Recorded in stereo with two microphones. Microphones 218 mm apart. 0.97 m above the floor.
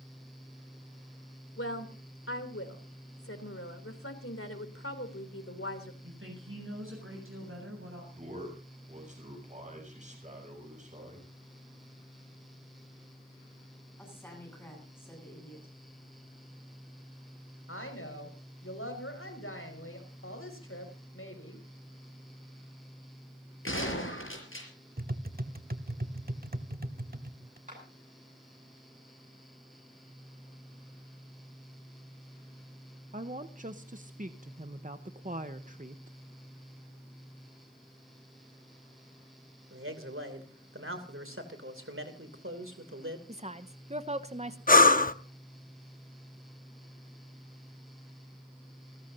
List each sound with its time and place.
1.6 s a woman speaking: 80° left, 3 m
6.0 s a woman speaking: 70° right (ahead or behind), 8 m
8.2 s a man speaking: 35° right (ahead or behind), 7 m
14.0 s a woman speaking: 10° left (ahead or behind), 9.5 m
17.7 s a woman speaking: 75° left (ahead or behind), 5.5 m
23.6 s a gunshot: 70° left (ahead or behind), 5.5 m
25.0 s tapping: 45° right (ahead or behind), 1.0 m
27.7 s a clap: 35° right (ahead or behind), 9.5 m
33.1 s a woman speaking: 35° right (ahead or behind), 0.8 m
39.7 s a man speaking: 70° right (ahead or behind), 3 m
43.3 s a woman speaking: 30° right (ahead or behind), 0.9 m
44.7 s breathing: 40° left (ahead or behind), 0.7 m